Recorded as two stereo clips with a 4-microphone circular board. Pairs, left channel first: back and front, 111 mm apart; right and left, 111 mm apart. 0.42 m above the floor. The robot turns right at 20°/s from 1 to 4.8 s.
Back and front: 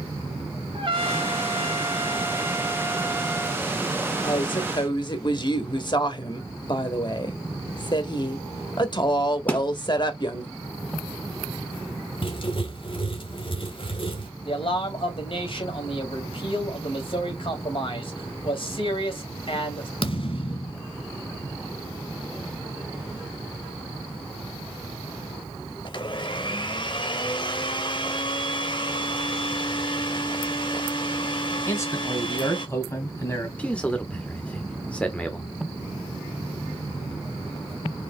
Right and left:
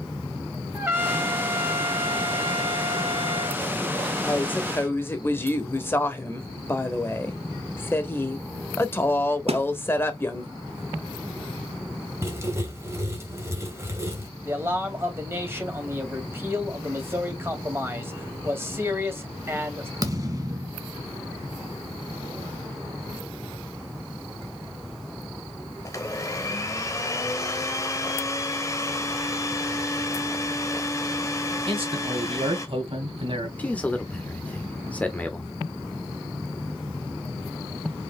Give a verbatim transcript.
I suppose it was you who saw him, by the way, said he, a tall, well-set-up young... The alarm of the nation on the repeal of the Missouri Compromise was serious and... Instantly, the earth opened, and there appears a little better, I think, said Mabel.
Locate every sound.
0.7 s a trumpet: 25° left, 2.5 m; by 3.6 s 80° left, 2.5 m
4.2 s a woman speaking: 165° right, 1.2 m; by 10.5 s 155° right, 1.2 m
9.5 s a thud: 105° left, 1.3 m
12.2 s writing: 155° left, 1.6 m
14.4 s a man speaking: 155° left, 2 m
20.0 s a thud: 145° left, 1.0 m
25.9 s a blender: 145° right, 1.0 m
31.7 s a man speaking: 120° left, 2.5 m
33.6 s a man speaking: 130° right, 0.8 m